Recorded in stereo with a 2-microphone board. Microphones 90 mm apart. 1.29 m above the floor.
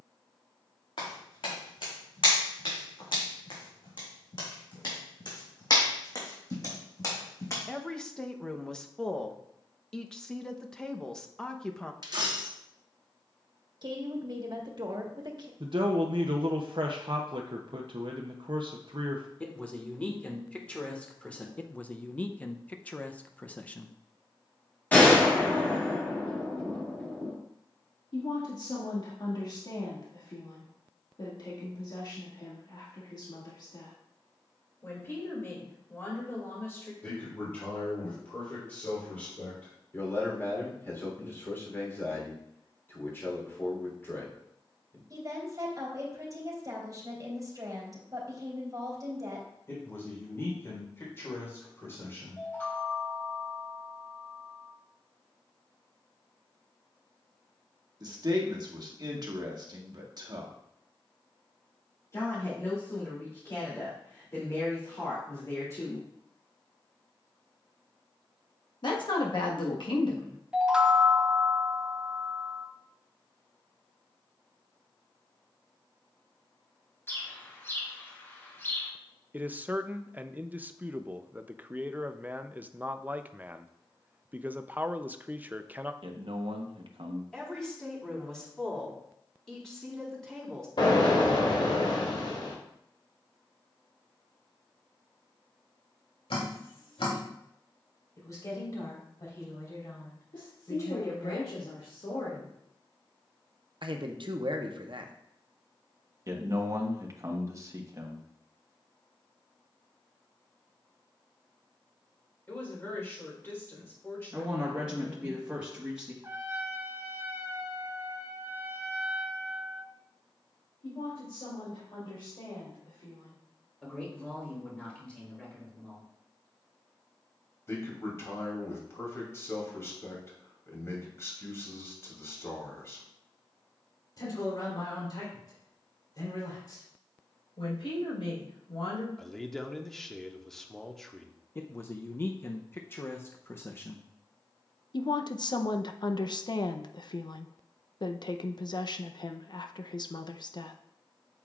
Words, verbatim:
Every stateroom was full, each seat at the tables occupying. Katie would meet him at the door with a kiss. The dough will need a little fresh hop liquor put to it in the course of three or four. It was a unique and picturesque procession. It was a unique and picturesque procession. He wanted someone to understand the feeling that had taken possession of him after his mother's death. When Peter Ming wandered along a street, he could retire with perfect self-respect. Your letter, madam, has opened a source of anxiety to which I look forward with dread. He then set up a printing establishment in the Strand, but became involved in debt. It was a unique and picturesque procession. The statements was interesting but tough. John had no sooner reached Canada than Mary's heart was there too. That's not a bad little kingdom. It is certain and indisputable that the creator of man is not like man, because a powerless creature cannot. Yet no one had come. Every stateroom was full, each seat at the tables. It was getting dark, but he loitered on. The Victoria branches are soaring. I had been too wary for that. Yet no one had come to seek him. It was a very short distance, fortunately. I want our regiment to be the first to reach the... He wanted someone to understand the feeling. A great volume would not contain the record of them all. They could retire with perfect self-respect and make excuses to the stars. Tentacle around my arm tightened, then relaxed. When Peter Ming wandered... I lay down in the shade of a small tree. It was a unique and picturesque procession. He wanted someone to understand the feeling that had taken possession of him after his mother's death.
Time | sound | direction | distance
1.0 | footsteps | 70° left (ahead or behind) | 4.5 m
7.7 | a woman speaking | 10° left (ahead or behind) | 0.8 m
12.0 | a dropped coin | 55° right (ahead or behind) | 1.0 m
13.8 | a woman speaking | 55° right (ahead or behind) | 1.4 m
15.6 | a man speaking | 65° right (ahead or behind) | 0.7 m
19.4 | a man speaking | 15° left (ahead or behind) | 1.5 m
21.6 | a man speaking | 15° left (ahead or behind) | 0.5 m
24.9 | a gunshot | 20° left (ahead or behind) | 2 m
28.1 | a woman speaking | 50° left (ahead or behind) | 1.9 m
34.8 | a woman speaking | 30° left (ahead or behind) | 2.5 m
37.0 | a man speaking | 25° left (ahead or behind) | 3.5 m
39.9 | a man speaking | 25° left (ahead or behind) | 3 m
45.1 | a woman speaking | 35° right (ahead or behind) | 3 m
49.7 | a man speaking | 30° left (ahead or behind) | 4 m
52.4 | a chime | 20° left (ahead or behind) | 3 m
58.0 | a man speaking | 50° right (ahead or behind) | 1.6 m
62.1 | a woman speaking | 35° left (ahead or behind) | 2.5 m
68.8 | a woman speaking | 60° left (ahead or behind) | 1.4 m
70.5 | a chime | 10° right (ahead or behind) | 0.6 m
77.1 | a bird | 25° left (ahead or behind) | 2 m
79.3 | a man speaking | 20° right (ahead or behind) | 0.5 m
86.0 | a man speaking | 80° right | 1.0 m
87.3 | a woman speaking | 5° left (ahead or behind) | 3.5 m
90.8 | an explosion | 60° left (ahead or behind) | 2 m
96.3 | dripping | 80° left | 3 m
98.2 | a woman speaking | 40° left (ahead or behind) | 4 m
100.3 | a woman speaking | 80° left | 2 m
103.8 | a man speaking | 65° right (ahead or behind) | 0.8 m
106.3 | a man speaking | 35° right (ahead or behind) | 1.2 m
112.5 | a woman speaking | 30° left (ahead or behind) | 3.5 m
114.3 | a woman speaking | 10° right (ahead or behind) | 1.5 m
116.2 | a trumpet | 25° right (ahead or behind) | 1.1 m
120.8 | a woman speaking | 70° left (ahead or behind) | 3 m
123.8 | a man speaking | 10° left (ahead or behind) | 4 m
127.7 | a man speaking | 30° left (ahead or behind) | 3 m
134.2 | a man speaking | 45° left (ahead or behind) | 3.5 m
137.6 | a woman speaking | 80° left | 4 m
139.2 | a man speaking | 5° left (ahead or behind) | 0.8 m
141.6 | a man speaking | 25° left (ahead or behind) | 0.6 m
144.9 | a woman speaking | 55° left (ahead or behind) | 0.6 m